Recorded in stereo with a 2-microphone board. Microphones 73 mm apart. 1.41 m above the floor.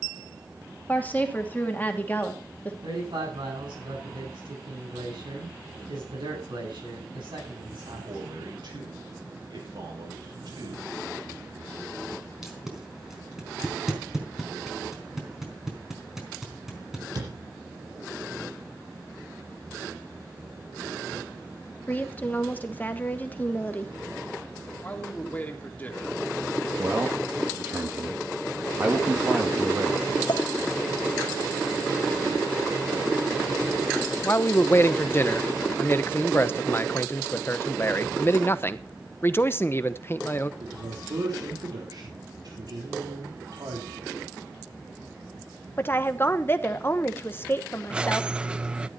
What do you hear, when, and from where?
0.9 s a woman speaking: 25° left (ahead or behind), 2.5 m
2.8 s a man speaking: 85° right, 10 m
8.1 s a man speaking: 70° right (ahead or behind), 6.5 m
12.4 s tape being pulled: 5° right (ahead or behind), 4 m
17.1 s a thud: 60° right (ahead or behind), 6.5 m
21.9 s a woman speaking: 20° left (ahead or behind), 1.6 m
24.8 s a man speaking: 20° left (ahead or behind), 3.5 m
26.8 s a man speaking: 30° right (ahead or behind), 1.7 m
30.3 s a clink: 70° left (ahead or behind), 1.7 m
34.2 s a man speaking: 30° left (ahead or behind), 0.9 m
40.6 s a man speaking: 60° right (ahead or behind), 3.5 m
45.8 s a woman speaking: 30° left (ahead or behind), 1.1 m
47.9 s a squeak: 10° right (ahead or behind), 0.5 m